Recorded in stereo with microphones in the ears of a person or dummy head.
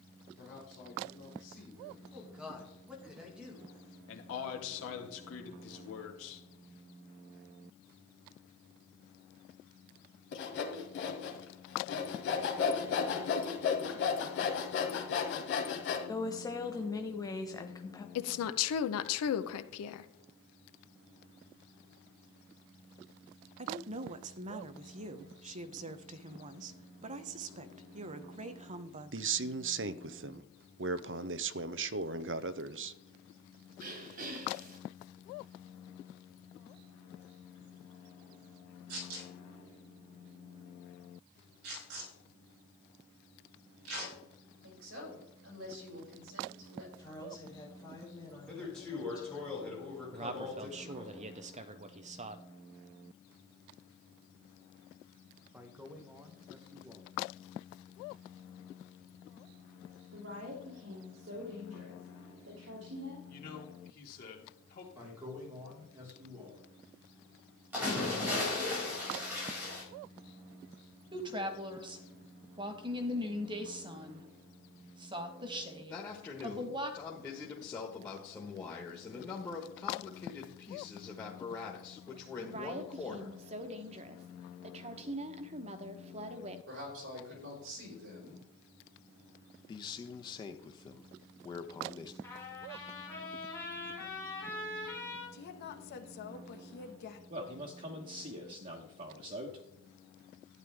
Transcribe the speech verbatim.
Perhaps I cannot see. Oh God, what could I do? An awed silence greeted these words. Though assailed in many ways and compelled. It's not true, not true, cried Pierre. I don't know what's the matter with you, she observed to him once, but I suspect you're a great humbug. These soon sank with them, whereupon they swam ashore and got others. Sure that he had discovered what he sought. By going on as he walked. The riot became so dangerous that Tartina... You know, he said, help by going on as we walk. Two travelers, walking in the noonday sun, sought the shade. That afternoon, Tom busied himself about some wires and a number of complicated pieces of apparatus, which were in the one corner. So dangerous that Tartina and her mother fled away. Perhaps I could not see them. These soon sank with them, whereupon they... He had not said so, but he had gathered... Well, he must come and see us now he found us out.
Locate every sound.
0.4 s a man speaking: 60° left (ahead or behind), 5 m
2.1 s a man speaking: 5° right (ahead or behind), 2.5 m
4.1 s a man speaking: 70° left (ahead or behind), 1.8 m
10.3 s sawing: 60° left (ahead or behind), 2.0 m
16.1 s a woman speaking: 10° left (ahead or behind), 0.9 m
18.1 s a woman speaking: 75° left (ahead or behind), 0.8 m
23.6 s a woman speaking: 40° right (ahead or behind), 0.7 m
29.1 s a man speaking: 55° right (ahead or behind), 0.5 m
33.8 s throat clearing: 50° right (ahead or behind), 1.5 m
38.9 s tearing paper: 75° right (ahead or behind), 5 m
44.6 s a woman speaking: 65° right (ahead or behind), 6.5 m
47.0 s a woman speaking: 20° left (ahead or behind), 6 m
48.5 s a man speaking: centre (ahead or behind), 5.5 m
50.1 s a man speaking: 35° right (ahead or behind), 0.6 m
55.5 s a man speaking: 10° right (ahead or behind), 1.0 m
60.1 s a woman speaking: 75° right (ahead or behind), 3 m
63.3 s a man speaking: 45° left (ahead or behind), 2 m
65.0 s a man speaking: 15° right (ahead or behind), 4.5 m
67.7 s a splash: 10° right (ahead or behind), 6.5 m
71.1 s a woman speaking: 30° right (ahead or behind), 1.4 m
75.9 s a man speaking: 15° left (ahead or behind), 1.5 m
82.4 s a woman speaking: 40° right (ahead or behind), 1.1 m
86.7 s a man speaking: 70° right (ahead or behind), 4 m
89.7 s a man speaking: 20° left (ahead or behind), 0.9 m
92.2 s a trumpet: 10° left (ahead or behind), 7 m
95.3 s a woman speaking: 50° left (ahead or behind), 1.3 m
97.3 s a man speaking: 45° right (ahead or behind), 1.1 m